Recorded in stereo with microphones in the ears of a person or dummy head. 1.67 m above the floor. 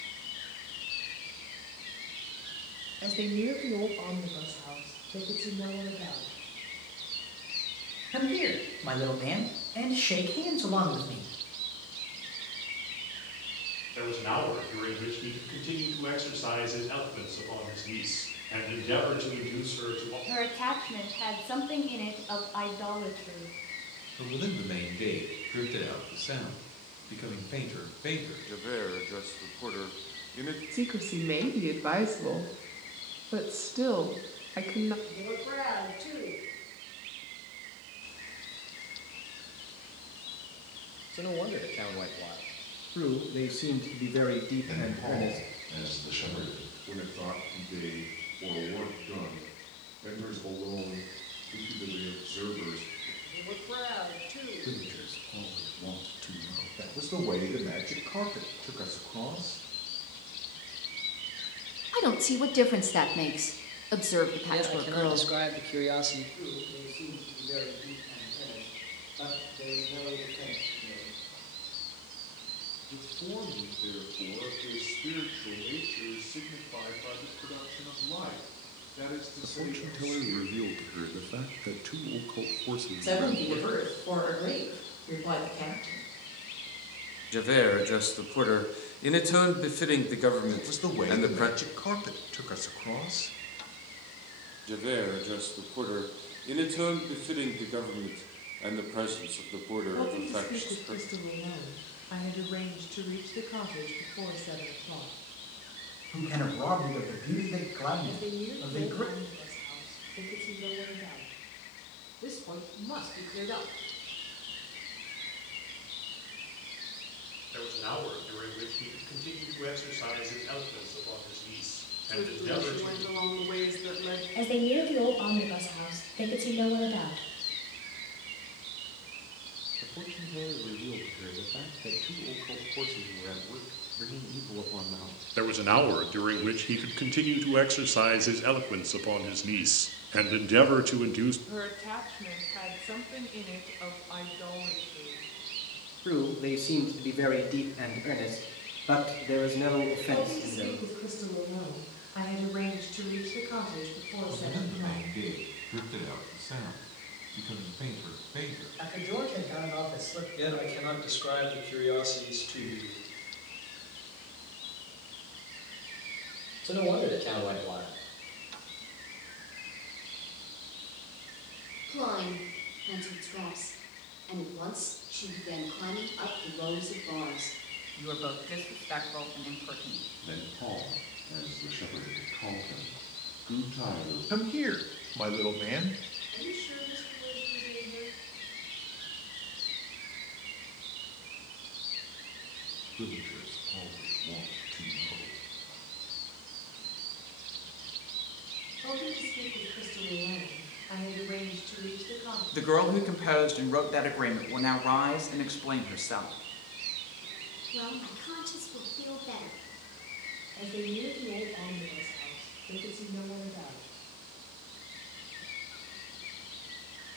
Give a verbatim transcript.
As they neared the old omnibus house, they could see no one about. "Come here, my little man, and shake hands along with me." There was an hour during which he could continue to exercise his influence upon his niece and endeavor to induce her to... Her attachment had something in it of idolatry. From within the main gate drifted out the sound, becoming fainter and fainter. Javert addressed the porter in a... Secrecy may be advisable, but still, I could not... They were proud, too. So no wonder the town went wild. True, they seemed to be very deep and earnest. As the shepherd, when it thought day or work done, enters alone into the observers. They were proud, too. Villagers always wanted to know. That was the way the magic carpet took us across. I don't see what difference that makes, observed the patchwork yeah, I girl. Describe the curiosity. True, they seemed to be very deep and earnest, but there is no defense. The form, therefore, of their spiritual nature is signified by the production of light. That is to the say, fortune teller revealed to her the fact that two occult forces... Seven feet of earth for a grave, replied the captain. Javert addressed the porter in a tone befitting the government. It was the way and the, the magic carpet took us across. Javert addressed the porter in a tone befitting the government and the presence of the border of a factious person. I had arranged to reach the cottage before seven o'clock. Who can have robbed me of the beauty that gladness of the great house? They could see no one about. This point must be cleared up. There was an hour during which he could continue to exercise his eloquence upon his niece and endeavor to went along the ways that led. As they neared the old omnibus house, they could see no one about. The fortune teller revealed to her the fact that two occult forces were at work, bringing evil upon the house. There was an hour during which he could continue to exercise his eloquence upon his niece and endeavor to induce... Her attachment had something in it of idolatry. True, they seemed to be very deep and earnest, but there was no offense in them. With crystal alone, I had arranged to reach the cottage before seven o'clock. The gate drifted out the sound, becoming fainter and fainter. After George had gotten off his slip, yet I cannot describe the curiosities to you. So no wonder the town went wild. Climb, answered Ross, and at once she began climbing up the rows of bars. You are both disrespectful and impertinent. Then Paul, as the shepherd had called him, grew tired of... Come here, my little man. Are you sure Mister Woods was in here? Villagers always want to know. Hoping to speak with Crystal alone, I had arranged to reach the cottage. The girl who composed and wrote that agreement will now rise and explain herself. Well, my conscience will feel better. As they neared the old omnibus house, they could see no one about.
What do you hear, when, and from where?
3.0 s a woman speaking: 60° right (ahead or behind), 0.7 m; by 6.4 s 25° left (ahead or behind), 1.8 m
8.1 s a man speaking: 10° left (ahead or behind), 1.6 m
13.9 s a man speaking: 40° left (ahead or behind), 3 m
20.3 s a woman speaking: 10° left (ahead or behind), 1.0 m
24.2 s a man speaking: 65° left (ahead or behind), 1.3 m
28.5 s a man speaking: 10° left (ahead or behind), 0.5 m
30.7 s a woman speaking: 10° right (ahead or behind), 0.7 m
35.0 s a woman speaking: 60° left (ahead or behind), 3 m
41.1 s a man speaking: 40° left (ahead or behind), 0.6 m
43.0 s a man speaking: 65° left (ahead or behind), 0.6 m
44.6 s a man speaking: 30° left (ahead or behind), 3.5 m
46.9 s a man speaking: 20° right (ahead or behind), 1.5 m
53.2 s a woman speaking: 85° left, 1.2 m
54.6 s a man speaking: 70° left (ahead or behind), 1.1 m
56.8 s a man speaking: 20° right (ahead or behind), 0.8 m
61.9 s a woman speaking: 55° left (ahead or behind), 0.7 m
64.5 s a man speaking: 60° right (ahead or behind), 0.7 m
66.3 s a man speaking: 20° left (ahead or behind), 3 m
72.9 s a man speaking: 40° left (ahead or behind), 1.2 m
79.4 s a man speaking: 60° right (ahead or behind), 0.6 m
83.0 s a woman speaking: 60° left (ahead or behind), 3 m
87.3 s a man speaking: 65° left (ahead or behind), 0.7 m
90.5 s a man speaking: 80° left, 0.7 m
94.7 s a man speaking: 25° right (ahead or behind), 0.8 m
100.0 s a woman speaking: 80° left, 0.7 m
106.1 s a man speaking: 15° left (ahead or behind), 1.1 m
108.0 s a woman speaking: centre (ahead or behind), 1.6 m
112.2 s a man speaking: 85° left, 1.1 m
117.5 s a man speaking: 80° left, 3 m
122.1 s a woman speaking: 70° left (ahead or behind), 1.3 m
124.3 s a woman speaking: 50° left (ahead or behind), 1.6 m
129.8 s a man speaking: 5° right (ahead or behind), 1.1 m
135.4 s a man speaking: 65° right (ahead or behind), 0.5 m
141.5 s a woman speaking: centre (ahead or behind), 1.4 m
146.1 s a man speaking: 55° left (ahead or behind), 1.1 m
150.1 s a woman speaking: 75° left (ahead or behind), 1.9 m
154.3 s a man speaking: 25° right (ahead or behind), 1.4 m
158.8 s a man speaking: 15° right (ahead or behind), 2.5 m
160.4 s a man speaking: 80° left, 2.5 m
166.6 s a man speaking: 35° left (ahead or behind), 2.5 m
171.9 s a woman speaking: 55° left (ahead or behind), 3 m
178.0 s a woman speaking: 10° left (ahead or behind), 1.0 m
180.2 s a man speaking: 60° left (ahead or behind), 0.9 m
184.3 s a man speaking: centre (ahead or behind), 0.8 m
186.3 s a woman speaking: 75° left (ahead or behind), 3 m
193.0 s a man speaking: 5° left (ahead or behind), 1.3 m
198.8 s a woman speaking: 30° left (ahead or behind), 3 m
202.5 s a woman speaking: 65° left (ahead or behind), 0.9 m
207.7 s a woman speaking: 85° left, 3 m
210.6 s a woman speaking: 20° right (ahead or behind), 1.6 m